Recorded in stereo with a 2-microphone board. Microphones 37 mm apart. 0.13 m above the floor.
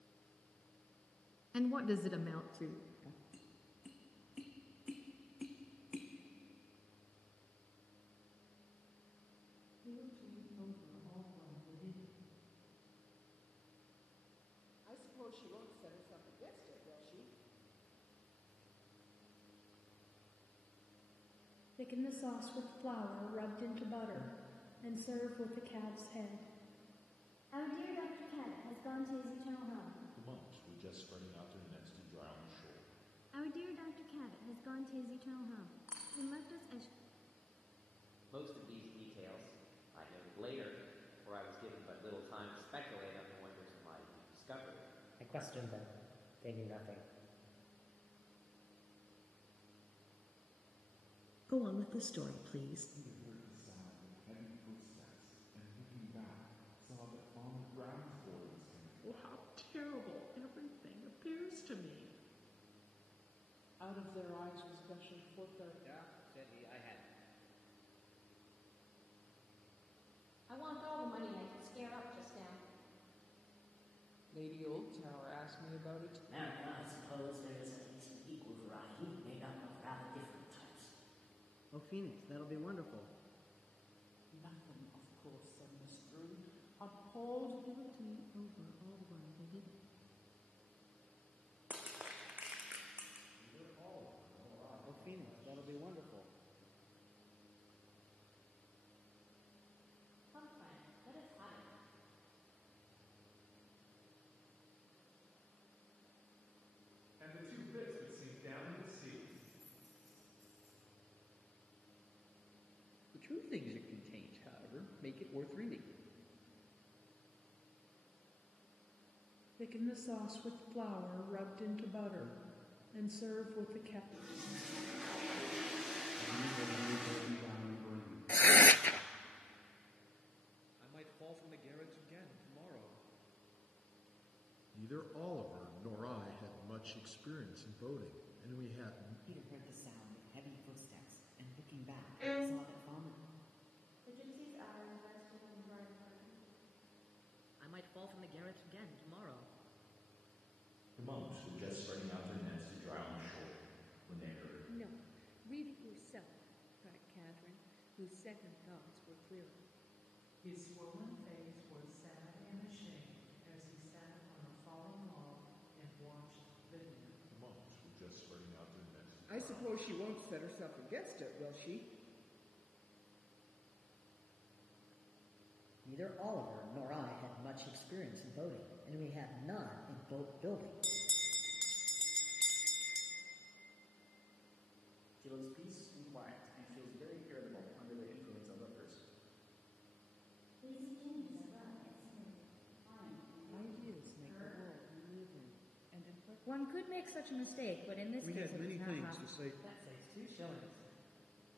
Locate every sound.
1.5 s a woman speaking: 20° right (ahead or behind), 1.2 m; by 3.2 s 55° left (ahead or behind), 1.8 m
3.3 s tapping: 5° right (ahead or behind), 2.5 m
9.8 s a woman speaking: 25° left (ahead or behind), 9.5 m
14.8 s a woman speaking: 15° left (ahead or behind), 4 m
21.8 s a woman speaking: 55° left (ahead or behind), 3.5 m
27.5 s a woman speaking: 70° left (ahead or behind), 7.5 m
30.2 s a man speaking: 30° right (ahead or behind), 4 m
33.3 s a woman speaking: 15° right (ahead or behind), 1.1 m
35.9 s a dropped coin: 40° right (ahead or behind), 2.5 m
38.3 s a man speaking: 35° right (ahead or behind), 5 m
45.2 s a man speaking: 30° right (ahead or behind), 3 m
51.5 s a woman speaking: 30° left (ahead or behind), 1.3 m
53.0 s a man speaking: 45° right (ahead or behind), 4 m
59.0 s a woman speaking: 20° left (ahead or behind), 1.5 m
63.8 s a woman speaking: 40° left (ahead or behind), 4 m
65.8 s a man speaking: 35° left (ahead or behind), 3.5 m
70.5 s a woman speaking: 20° right (ahead or behind), 5.5 m
74.3 s a woman speaking: 5° left (ahead or behind), 3.5 m
76.3 s a man speaking: 5° left (ahead or behind), 8.5 m
81.7 s a man speaking: 25° left (ahead or behind), 1.1 m
84.3 s a woman speaking: 60° left (ahead or behind), 4.5 m
87.7 s a woman speaking: 30° right (ahead or behind), 1.6 m
91.7 s crushing: 55° right (ahead or behind), 3.5 m
93.4 s a man speaking: 65° right (ahead or behind), 7.5 m
94.8 s a man speaking: 65° right (ahead or behind), 2.5 m
100.3 s a woman speaking: 40° right (ahead or behind), 4.5 m
107.2 s a man speaking: 70° right (ahead or behind), 9.5 m
109.3 s keys jangling: centre (ahead or behind), 10 m
113.1 s a man speaking: 20° left (ahead or behind), 2.5 m
119.6 s a woman speaking: 20° right (ahead or behind), 3 m
124.1 s a toilet flushing: 20° right (ahead or behind), 8 m
126.2 s a man speaking: 60° right (ahead or behind), 3.5 m
128.3 s tearing paper: 60° left (ahead or behind), 0.5 m
130.8 s a man speaking: centre (ahead or behind), 2.5 m
134.7 s a man speaking: 10° right (ahead or behind), 1.7 m
139.3 s a man speaking: 65° right (ahead or behind), 3.5 m
142.2 s a violin: 10° left (ahead or behind), 0.7 m
144.1 s a woman speaking: 70° right (ahead or behind), 9 m
147.6 s a man speaking: 35° right (ahead or behind), 1.4 m
151.0 s a man speaking: 80° right, 8.5 m
154.7 s a woman speaking: 5° left (ahead or behind), 1.8 m
160.4 s a woman speaking: 10° left (ahead or behind), 9 m
167.3 s a man speaking: 55° right (ahead or behind), 5 m
169.3 s a woman speaking: 50° right (ahead or behind), 2 m
175.8 s a man speaking: 45° right (ahead or behind), 2.5 m
180.8 s a bell: 15° left (ahead or behind), 2 m
185.2 s a man speaking: 25° right (ahead or behind), 6 m
190.6 s a woman speaking: 55° right (ahead or behind), 10 m
193.5 s a woman speaking: 45° right (ahead or behind), 2.5 m
196.5 s a woman speaking: 55° left (ahead or behind), 1.9 m
198.2 s a man speaking: 45° right (ahead or behind), 1.8 m
199.6 s a man speaking: 70° right (ahead or behind), 4.5 m